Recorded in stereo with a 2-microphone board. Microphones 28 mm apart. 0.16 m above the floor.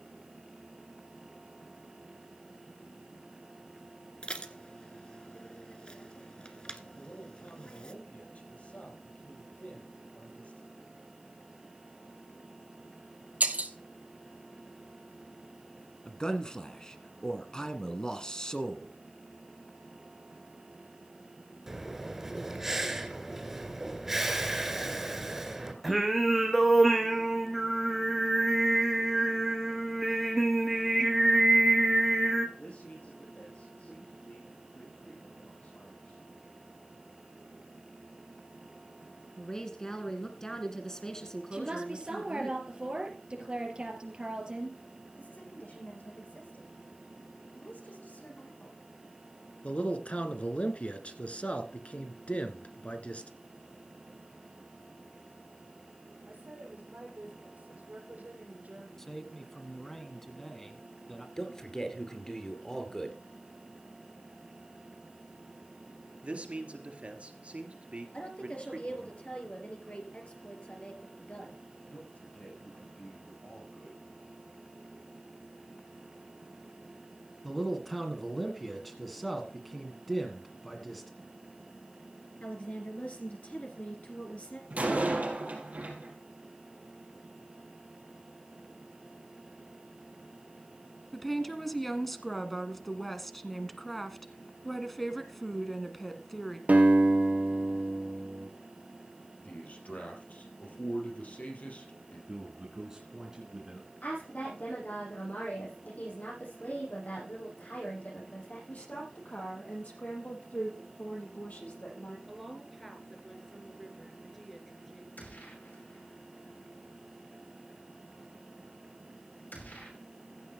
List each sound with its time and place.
4.2 s dishes clattering: 40° left (ahead or behind), 1.3 m
6.9 s a man speaking: 50° left (ahead or behind), 5.5 m
13.4 s breaking glass: 70° right (ahead or behind), 1.2 m
16.1 s a man speaking: 30° left (ahead or behind), 1.6 m
21.7 s breathing: 15° right (ahead or behind), 2 m
25.8 s singing: 5° left (ahead or behind), 2.0 m
32.6 s a man speaking: 60° left (ahead or behind), 4.5 m
39.4 s a woman speaking: 20° left (ahead or behind), 1.7 m
41.5 s a woman speaking: 35° right (ahead or behind), 4 m
45.2 s a woman speaking: 80° left, 8 m
49.6 s a man speaking: 55° left (ahead or behind), 1.6 m
56.3 s a woman speaking: 75° right (ahead or behind), 4.5 m
59.0 s a man speaking: 10° left (ahead or behind), 1.3 m
61.4 s a man speaking: 20° left (ahead or behind), 2.5 m
66.2 s a man speaking: 55° right (ahead or behind), 2 m
68.1 s a woman speaking: 50° left (ahead or behind), 3.5 m
71.9 s a man speaking: 55° left (ahead or behind), 6 m
77.4 s a man speaking: 5° left (ahead or behind), 1.8 m
82.4 s a woman speaking: 60° left (ahead or behind), 2 m
84.7 s a door slam: 65° right (ahead or behind), 3.5 m
91.1 s a woman speaking: 5° left (ahead or behind), 1.3 m
96.7 s a guitar: 65° right (ahead or behind), 2.5 m
99.4 s a man speaking: 65° left (ahead or behind), 4 m
102.3 s a man speaking: 25° right (ahead or behind), 2 m
104.0 s a woman speaking: 80° left, 6 m
108.7 s a woman speaking: 70° left (ahead or behind), 5 m
112.3 s a woman speaking: 5° left (ahead or behind), 3 m
115.2 s a gunshot: 90° left, 9.5 m